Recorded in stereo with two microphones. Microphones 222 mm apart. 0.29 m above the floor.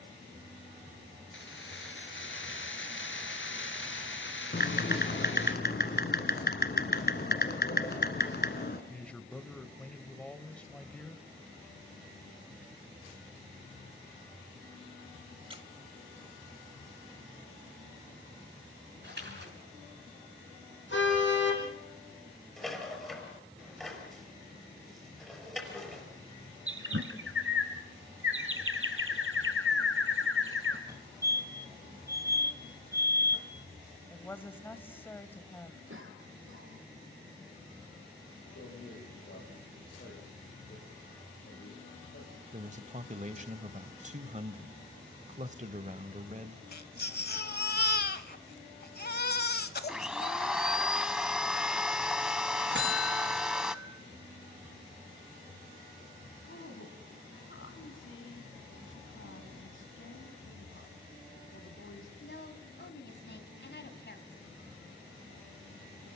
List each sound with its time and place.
1.3 s keys jangling: 60° left (ahead or behind), 4 m
4.5 s typing on a keyboard: 45° left (ahead or behind), 1.8 m
8.9 s a man speaking: 5° left (ahead or behind), 1.2 m
15.5 s a squeak: 25° right (ahead or behind), 1.1 m
19.0 s a splash: 50° right (ahead or behind), 4.5 m
20.9 s a car horn: 55° left (ahead or behind), 6 m
22.6 s a rattle: centre (ahead or behind), 6 m
26.7 s a bird: 65° right (ahead or behind), 2 m
30.9 s a fire alarm: 15° right (ahead or behind), 2.5 m
34.1 s a woman speaking: 10° left (ahead or behind), 1.5 m
35.9 s a cough: 65° right (ahead or behind), 4 m
38.5 s a man speaking: 50° left (ahead or behind), 9.5 m
42.5 s a man speaking: 35° right (ahead or behind), 1.0 m
46.7 s a baby crying: 45° left (ahead or behind), 1.0 m
49.9 s a blender: 5° right (ahead or behind), 0.5 m
52.8 s a buzzer: 55° right (ahead or behind), 5.5 m
56.4 s a woman speaking: 65° left (ahead or behind), 3 m
62.2 s a woman speaking: 50° left (ahead or behind), 2.5 m